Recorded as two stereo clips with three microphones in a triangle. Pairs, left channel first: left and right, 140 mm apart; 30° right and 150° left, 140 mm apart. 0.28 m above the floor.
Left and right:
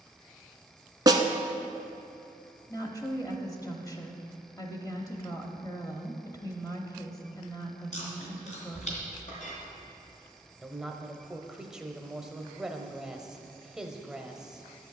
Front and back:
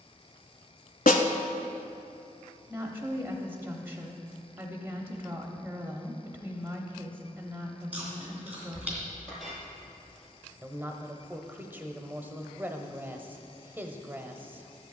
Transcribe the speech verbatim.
Naturally at this juncture I began to draw a parallel between my case and that of the ancient historical. He'll not let a poor creature eat a morsel of bread on grass. His grass.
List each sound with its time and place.
1.1 s a snare drum: 30° right, 0.9 m
2.7 s a woman speaking: 95° left, 1.0 m
7.9 s chewing: 75° left, 2.5 m
9.3 s a clink: 65° left, 4 m
10.6 s a woman speaking: 165° right, 0.9 m